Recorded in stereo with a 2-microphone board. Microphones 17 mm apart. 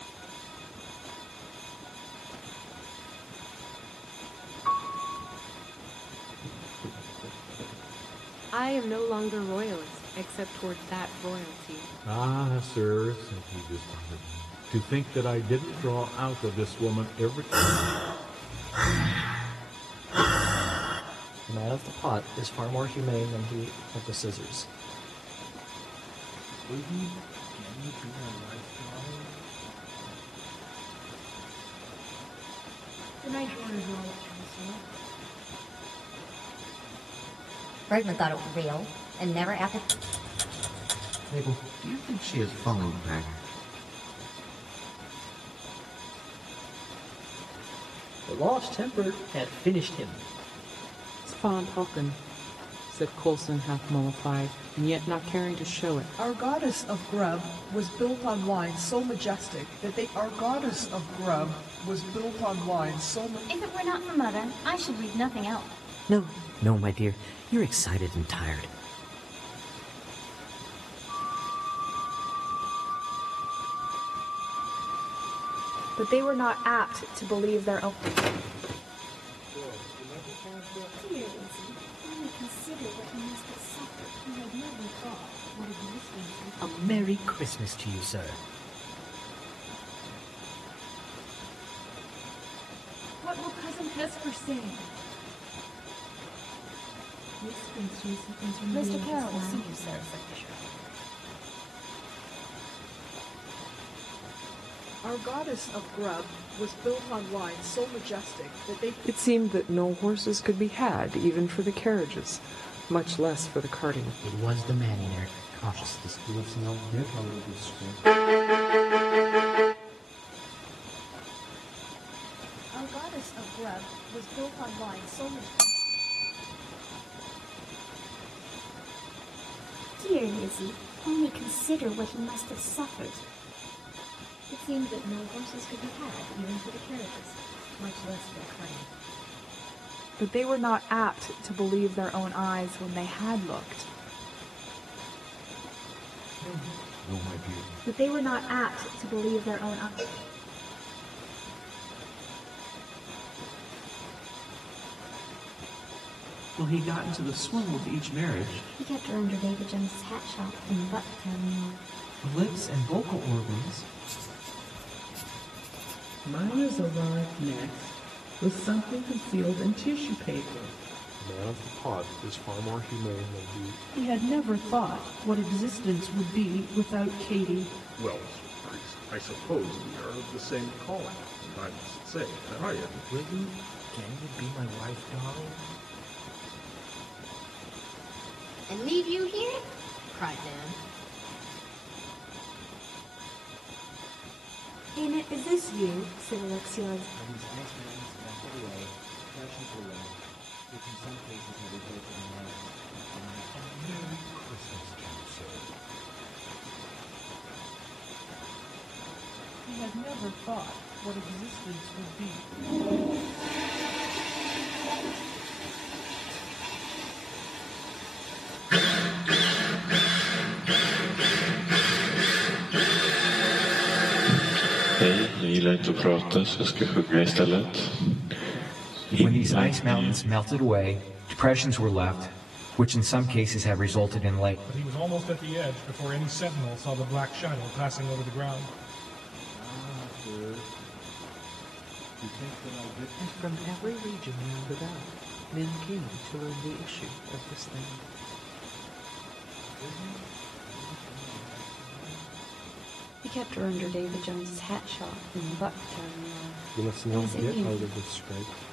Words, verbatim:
I am no longer royalist, except towards that royalty. Ah, sir, said he disappointed. To think that I didn't draw out of this woman every time. The man of the pot is far more humane than he of the scissors. Will he get me to my wife's daughter? Good night, Honorable Counselor. Bergman thought it was real, and never after... Mabel, do you think she is falling back? The lost temper had finished him. It's fond talking, said Coulson, half mollified, and yet not caring to show it. Our goddess of grub was built on wine so majestic that they... Our goddess of grub was built on wine so... If it were not for Mother, I should read nothing else. No, no, my dear. You're excited and tired. But they were not apt to believe their own. Come here, Lucy. Only consider what he must have suffered. He had never thought what existence was. A Merry Christmas to you, sir. What will Cousin Hesper say? Mister Carroll will see you, sir, said Fisher. Our goddess of grub was built on wine so majestic that they... It seemed that no horses could be had, even for the carriages, much less for the carting. It was the Manning cautious. This was no Our goddess of grub was built on wine so majestic... Dear Lizzie, only consider what he must have suffered. It seemed that no horses could be had, even for the carriages, much less for the carting. But they were not apt to believe their own eyes when they had looked. No, my dear. But they were not apt to believe their own eyes. Well, he got into the swing with each marriage. He kept her under David Jones's hat shop in Butlertown. Lips and vocal organs. Miners arrived next with something concealed in tissue paper. The man of the pot is far more humane than he. He had never thought what existence would be without Katie. Well, I, I suppose we are of the same calling. I must say that I am. Will you, can you be my wife, darling? And leave you here? Cried Dan. Enid, is this you? Said Alexia. Are these ice mountains melt away, precious away, which in some cases have resulted in life. And Merry Christmas to you, sir. He had never thought what existence would be. Jag gillar inte att prata, så jag ska hugga istället. When these ice mountains melted away, depressions were left, which in some cases have resulted in lake. But he was almost at the edge before any sentinel saw the black shadow passing over the ground. Ah, sir. You think that I did? And from every region round about, men came to learn the issue of this thing. He kept her under David Jones's hat shop in Bucktown. You must know get out of this scrape.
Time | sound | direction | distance
4.7 | a piano | 60° left (ahead or behind) | 5.5 m
6.4 | footsteps | 45° left (ahead or behind) | 7.5 m
8.5 | a woman speaking | 5° left (ahead or behind) | 1.0 m
12.1 | a man speaking | centre (ahead or behind) | 1.4 m
17.5 | a gasp | 35° right (ahead or behind) | 4 m
21.5 | a man speaking | 20° left (ahead or behind) | 1.6 m
26.7 | a man speaking | 60° left (ahead or behind) | 6 m
33.2 | a woman speaking | centre (ahead or behind) | 7.5 m
37.9 | a woman speaking | 20° right (ahead or behind) | 3 m
39.9 | ticking | 30° right (ahead or behind) | 5.5 m
41.3 | a man speaking | 35° left (ahead or behind) | 4.5 m
48.3 | a man speaking | 25° right (ahead or behind) | 2 m
51.3 | a woman speaking | 15° right (ahead or behind) | 0.9 m
56.2 | a woman speaking | 10° right (ahead or behind) | 2.5 m
60.1 | a woman speaking | 35° right (ahead or behind) | 3 m
63.5 | a woman speaking | 5° right (ahead or behind) | 2.5 m
66.1 | a man speaking | 25° right (ahead or behind) | 0.8 m
71.1 | a flute | 45° left (ahead or behind) | 4.5 m
76.0 | a woman speaking | 5° right (ahead or behind) | 1.2 m
78.0 | a rattle | 25° left (ahead or behind) | 0.6 m
79.5 | a man speaking | 65° left (ahead or behind) | 9.5 m
81.0 | a woman speaking | 30° right (ahead or behind) | 7 m
84.2 | a woman speaking | 10° left (ahead or behind) | 9.5 m
86.6 | a man speaking | 35° left (ahead or behind) | 1.0 m
93.2 | a woman speaking | 10° left (ahead or behind) | 6 m
97.4 | a woman speaking | 75° left (ahead or behind) | 7.5 m
98.7 | a woman speaking | 30° right (ahead or behind) | 3.5 m
105.0 | a woman speaking | 40° left (ahead or behind) | 1.6 m
109.0 | a woman speaking | 5° right (ahead or behind) | 0.8 m
114.2 | a man speaking | 80° left | 4.5 m
116.3 | a man speaking | centre (ahead or behind) | 5.5 m
118.0 | a violin | 20° right (ahead or behind) | 0.7 m
122.7 | a woman speaking | 45° left (ahead or behind) | 2.5 m
125.6 | a bell | 65° left (ahead or behind) | 1.9 m
130.0 | a woman speaking | 55° right (ahead or behind) | 3 m
134.5 | a woman speaking | 5° left (ahead or behind) | 6 m
140.2 | a woman speaking | 15° left (ahead or behind) | 0.7 m
146.4 | a man speaking | 45° left (ahead or behind) | 6 m
147.8 | a woman speaking | 70° left (ahead or behind) | 5.5 m
150.0 | a cowbell | 5° left (ahead or behind) | 5 m
156.6 | a woman speaking | 20° right (ahead or behind) | 5 m
158.8 | a woman speaking | centre (ahead or behind) | 4 m
162.2 | a man speaking | 20° left (ahead or behind) | 4 m
164.1 | writing | centre (ahead or behind) | 7 m
166.2 | a woman speaking | 75° left (ahead or behind) | 9.5 m
171.2 | a man speaking | 20° right (ahead or behind) | 1.3 m
173.9 | a woman speaking | 60° left (ahead or behind) | 2.5 m
178.0 | a man speaking | 65° left (ahead or behind) | 5.5 m
183.1 | a man speaking | 30° left (ahead or behind) | 1.7 m
188.7 | a woman speaking | 80° left | 4 m
195.0 | a woman speaking | 15° left (ahead or behind) | 4 m
197.2 | a man speaking | 15° left (ahead or behind) | 9.5 m
203.5 | a man speaking | 70° left (ahead or behind) | 7.5 m
209.7 | a woman speaking | 65° left (ahead or behind) | 2.5 m
212.5 | a toilet flushing | 50° right (ahead or behind) | 3 m
218.7 | a drill | 55° left (ahead or behind) | 7 m
224.3 | singing | 25° left (ahead or behind) | 5 m
229.2 | a man speaking | 35° right (ahead or behind) | 3 m
234.7 | a man speaking | 35° left (ahead or behind) | 5.5 m
239.5 | a man speaking | 30° left (ahead or behind) | 8.5 m
243.2 | a woman speaking | 25° right (ahead or behind) | 1.6 m
249.8 | a man speaking | 20° right (ahead or behind) | 10 m
253.2 | a woman speaking | 45° left (ahead or behind) | 2.5 m
256.8 | a man speaking | 45° right (ahead or behind) | 1.2 m